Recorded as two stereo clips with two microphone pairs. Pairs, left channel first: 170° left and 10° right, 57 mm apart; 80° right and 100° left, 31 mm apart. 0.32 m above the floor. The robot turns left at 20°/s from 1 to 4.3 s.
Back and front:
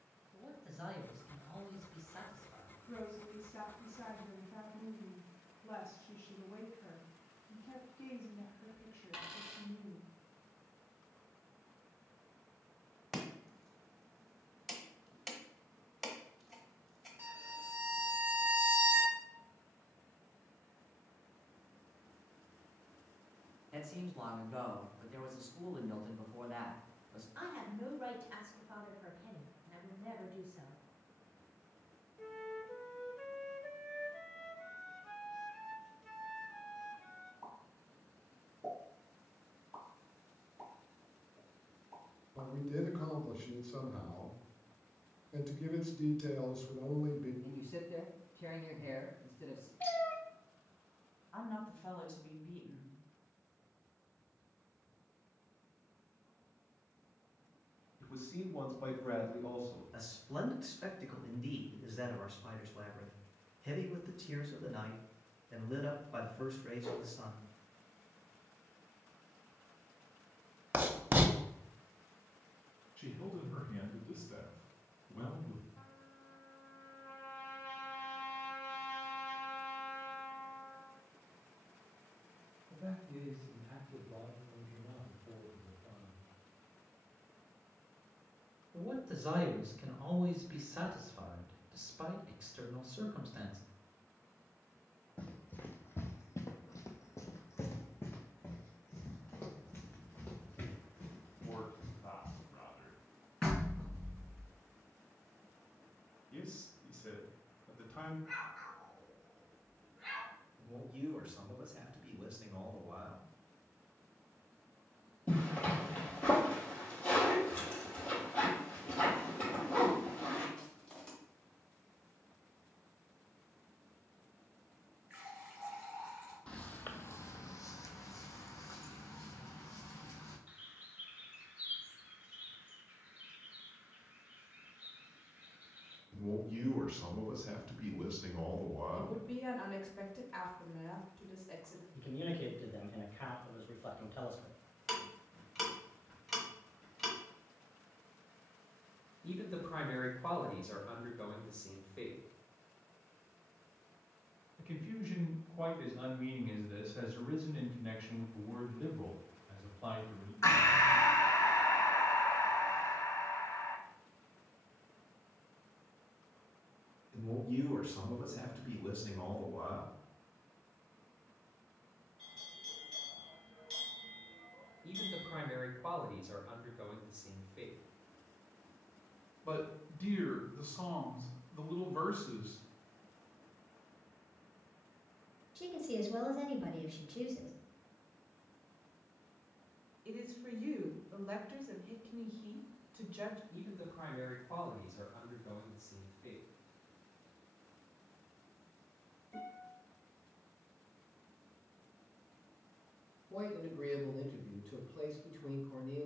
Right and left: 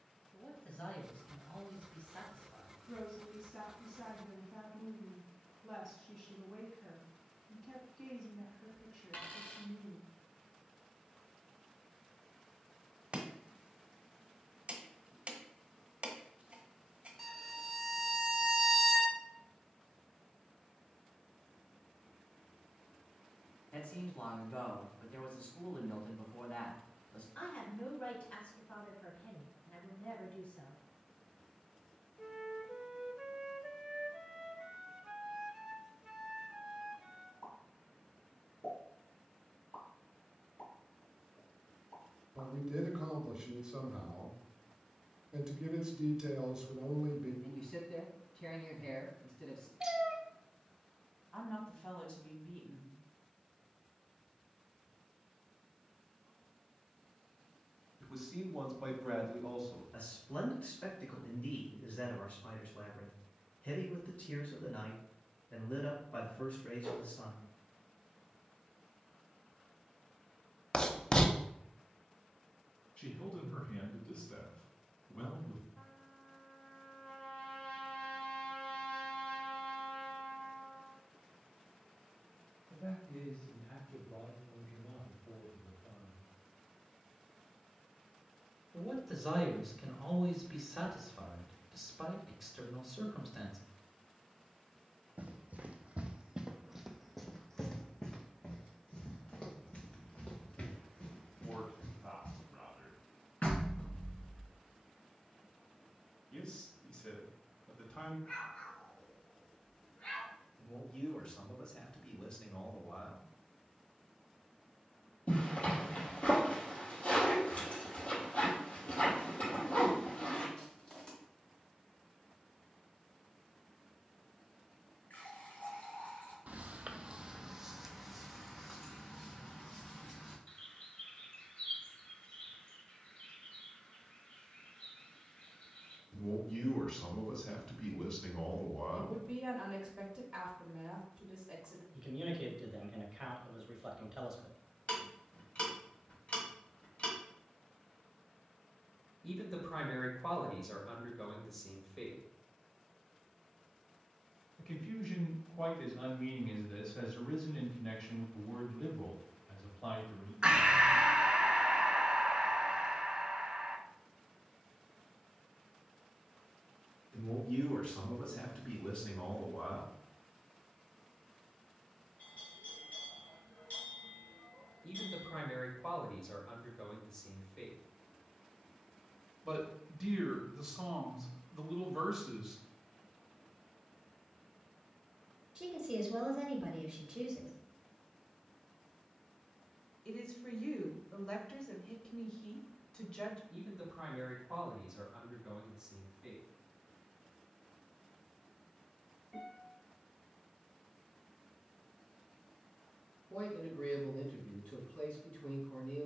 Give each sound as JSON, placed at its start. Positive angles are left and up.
{"t": 0.3, "sound": "a man speaking", "azimuth_deg": -85, "distance_m": 1.6}
{"t": 2.9, "sound": "a woman speaking", "azimuth_deg": -125, "distance_m": 1.9}
{"t": 9.1, "sound": "a dropped coin", "azimuth_deg": -85, "distance_m": 1.2}
{"t": 13.1, "sound": "chopping", "azimuth_deg": 85, "distance_m": 1.0}
{"t": 17.2, "sound": "a violin", "azimuth_deg": 0, "distance_m": 0.8}
{"t": 23.7, "sound": "a man speaking", "azimuth_deg": -90, "distance_m": 1.5}
{"t": 27.4, "sound": "a woman speaking", "azimuth_deg": -60, "distance_m": 1.9}
{"t": 32.2, "sound": "a flute", "azimuth_deg": 95, "distance_m": 0.6}
{"t": 37.4, "sound": "a pop", "azimuth_deg": -75, "distance_m": 1.4}
{"t": 42.4, "sound": "a man speaking", "azimuth_deg": 105, "distance_m": 1.0}
{"t": 47.4, "sound": "a man speaking", "azimuth_deg": -145, "distance_m": 1.9}
{"t": 49.8, "sound": "a cat meowing", "azimuth_deg": 145, "distance_m": 0.7}
{"t": 51.3, "sound": "a woman speaking", "azimuth_deg": -125, "distance_m": 1.7}
{"t": 58.0, "sound": "a man speaking", "azimuth_deg": -175, "distance_m": 1.3}
{"t": 59.9, "sound": "a man speaking", "azimuth_deg": -100, "distance_m": 2.0}
{"t": 66.8, "sound": "a whoosh", "azimuth_deg": 170, "distance_m": 1.5}
{"t": 70.7, "sound": "writing", "azimuth_deg": -40, "distance_m": 0.6}
{"t": 73.0, "sound": "a man speaking", "azimuth_deg": -125, "distance_m": 2.0}
{"t": 75.8, "sound": "a trumpet", "azimuth_deg": -130, "distance_m": 2.5}
{"t": 82.7, "sound": "a man speaking", "azimuth_deg": -70, "distance_m": 1.6}
{"t": 88.7, "sound": "a man speaking", "azimuth_deg": 15, "distance_m": 0.8}
{"t": 95.2, "sound": "running footsteps", "azimuth_deg": 105, "distance_m": 0.9}
{"t": 101.4, "sound": "a man speaking", "azimuth_deg": -165, "distance_m": 2.0}
{"t": 103.4, "sound": "knocking", "azimuth_deg": -110, "distance_m": 2.5}
{"t": 106.3, "sound": "a man speaking", "azimuth_deg": -125, "distance_m": 1.6}
{"t": 108.2, "sound": "an explosion", "azimuth_deg": -100, "distance_m": 1.5}
{"t": 110.6, "sound": "a man speaking", "azimuth_deg": -60, "distance_m": 1.1}
{"t": 115.3, "sound": "a zipper", "azimuth_deg": -120, "distance_m": 3.0}
{"t": 120.6, "sound": "crushing", "azimuth_deg": -125, "distance_m": 1.8}
{"t": 125.1, "sound": "a running tap", "azimuth_deg": -75, "distance_m": 2.5}
{"t": 126.5, "sound": "footsteps", "azimuth_deg": 100, "distance_m": 0.6}
{"t": 130.5, "sound": "a bird", "azimuth_deg": -60, "distance_m": 0.8}
{"t": 136.1, "sound": "a man speaking", "azimuth_deg": -60, "distance_m": 1.0}
{"t": 138.9, "sound": "a woman speaking", "azimuth_deg": 105, "distance_m": 1.0}
{"t": 141.9, "sound": "a man speaking", "azimuth_deg": 155, "distance_m": 1.4}
{"t": 144.9, "sound": "ticking", "azimuth_deg": -100, "distance_m": 1.4}
{"t": 149.2, "sound": "a man speaking", "azimuth_deg": -150, "distance_m": 1.0}
{"t": 154.6, "sound": "a man speaking", "azimuth_deg": -40, "distance_m": 1.6}
{"t": 160.4, "sound": "breathing", "azimuth_deg": 150, "distance_m": 0.6}
{"t": 167.1, "sound": "a man speaking", "azimuth_deg": -130, "distance_m": 2.5}
{"t": 172.2, "sound": "a bell", "azimuth_deg": -110, "distance_m": 3.0}
{"t": 174.8, "sound": "a man speaking", "azimuth_deg": -50, "distance_m": 1.2}
{"t": 179.4, "sound": "a man speaking", "azimuth_deg": 175, "distance_m": 1.1}
{"t": 185.6, "sound": "a woman speaking", "azimuth_deg": 55, "distance_m": 1.0}
{"t": 190.1, "sound": "a woman speaking", "azimuth_deg": -45, "distance_m": 1.1}
{"t": 193.5, "sound": "a man speaking", "azimuth_deg": 170, "distance_m": 2.0}
{"t": 199.3, "sound": "a guitar", "azimuth_deg": -175, "distance_m": 2.0}
{"t": 203.3, "sound": "a man speaking", "azimuth_deg": -115, "distance_m": 2.5}